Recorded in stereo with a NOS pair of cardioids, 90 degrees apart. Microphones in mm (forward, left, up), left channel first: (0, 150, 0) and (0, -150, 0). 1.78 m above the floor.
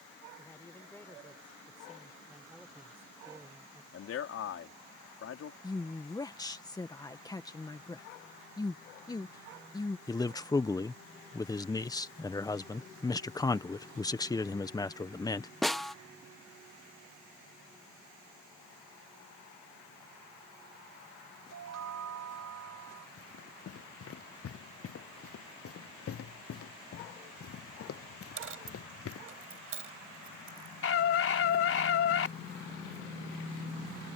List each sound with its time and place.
0.4 s a man speaking: 10° left; by 3.8 s 15° right
3.9 s a man speaking: 55° left
5.6 s a woman speaking: 15° left
10.1 s a man speaking: 15° left
15.6 s a snare drum: straight ahead
21.5 s a chime: 65° right
23.2 s running footsteps: 50° left
28.4 s a dropped coin: 50° right
30.8 s a scream: 50° left